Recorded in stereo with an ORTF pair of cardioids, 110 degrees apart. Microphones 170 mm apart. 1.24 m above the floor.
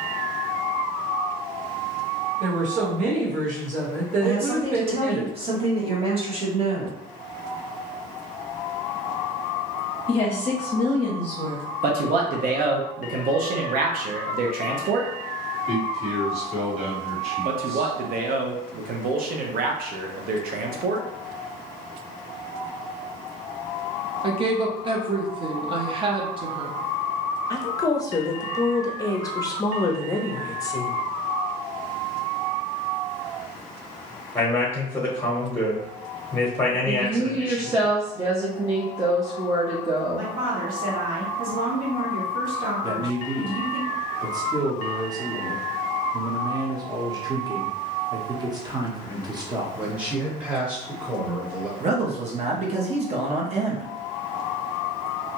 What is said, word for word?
There were so many versions of it that it would have been to tell you, something that your master should know. He has six millions worth. But to what did they owe the convulsion and rapture of their transport? Big tears fell down her cheeks. But to what did they owe the convulsion and rapture of their transport? I gave up everything I had to her. I think also that the boiled eggs were smaller than any I had seen. I am acting for the common good. And if by any accident you yourselves designate those who are to go. My father, said I, has long been one of your first offers. That may be, but still there is a limit. And when a man is always drinking, I think it's time for him to stop. When she had passed the corner of the left. Rebels was mad because he's gone on M.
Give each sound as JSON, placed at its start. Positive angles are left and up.
{"t": 2.4, "sound": "a woman speaking", "azimuth_deg": -50, "distance_m": 1.4}
{"t": 4.2, "sound": "a woman speaking", "azimuth_deg": -35, "distance_m": 1.4}
{"t": 10.1, "sound": "a woman speaking", "azimuth_deg": 35, "distance_m": 0.8}
{"t": 11.8, "sound": "a man speaking", "azimuth_deg": -60, "distance_m": 0.7}
{"t": 15.7, "sound": "a man speaking", "azimuth_deg": -50, "distance_m": 1.7}
{"t": 17.4, "sound": "a man speaking", "azimuth_deg": -60, "distance_m": 0.8}
{"t": 24.2, "sound": "a woman speaking", "azimuth_deg": -30, "distance_m": 0.7}
{"t": 27.5, "sound": "a woman speaking", "azimuth_deg": 20, "distance_m": 0.7}
{"t": 34.4, "sound": "a man speaking", "azimuth_deg": 15, "distance_m": 1.0}
{"t": 36.9, "sound": "a woman speaking", "azimuth_deg": -20, "distance_m": 0.6}
{"t": 40.1, "sound": "a woman speaking", "azimuth_deg": -65, "distance_m": 1.5}
{"t": 42.8, "sound": "a man speaking", "azimuth_deg": -25, "distance_m": 0.9}
{"t": 49.8, "sound": "a man speaking", "azimuth_deg": -15, "distance_m": 1.1}
{"t": 51.8, "sound": "a man speaking", "azimuth_deg": -45, "distance_m": 0.7}